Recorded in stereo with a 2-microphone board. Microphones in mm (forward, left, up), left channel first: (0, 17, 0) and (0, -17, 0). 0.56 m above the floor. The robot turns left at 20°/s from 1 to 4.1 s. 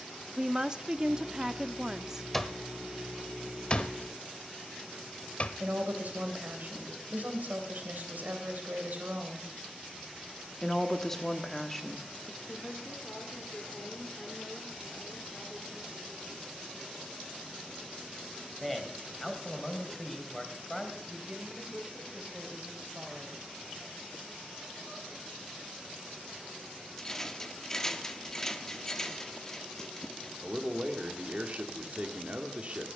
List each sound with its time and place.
0.4 s a woman speaking: 25° right (ahead or behind), 0.6 m; by 2.2 s 20° right (ahead or behind), 0.6 m
2.3 s an alarm clock: 10° left (ahead or behind), 0.8 m; by 5.5 s 45° left (ahead or behind), 0.8 m
5.6 s a woman speaking: 65° right (ahead or behind), 3 m
10.6 s a woman speaking: 10° left (ahead or behind), 1.2 m
12.4 s a woman speaking: 45° left (ahead or behind), 1.8 m
18.6 s a man speaking: 5° left (ahead or behind), 3 m
21.0 s a woman speaking: 40° right (ahead or behind), 3 m
27.0 s a rattle: 15° left (ahead or behind), 0.9 m
30.4 s a man speaking: 45° right (ahead or behind), 1.5 m